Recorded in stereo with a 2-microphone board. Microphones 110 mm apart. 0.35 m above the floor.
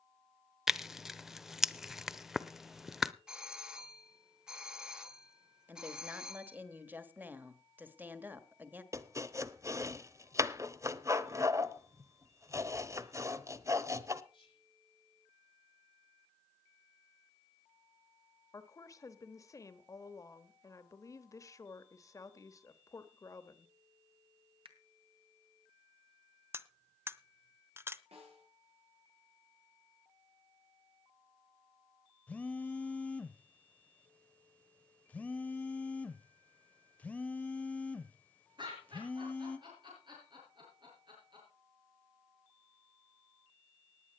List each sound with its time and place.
0.7 s tearing paper: 5° right (ahead or behind), 0.5 m
3.3 s a doorbell: 5° right (ahead or behind), 1.6 m
5.7 s a woman speaking: 15° right (ahead or behind), 1.3 m
8.9 s chopping: 30° right (ahead or behind), 0.8 m
14.3 s whispering: 50° left (ahead or behind), 7 m
18.5 s a woman speaking: 30° left (ahead or behind), 1.2 m
24.6 s a finger snap: 60° right (ahead or behind), 2 m
26.5 s cutlery clinking: 25° right (ahead or behind), 0.6 m
28.1 s a snare drum: 75° right (ahead or behind), 8.5 m
32.3 s a phone buzzing: 15° left (ahead or behind), 0.9 m
38.6 s laughter: 50° right (ahead or behind), 7 m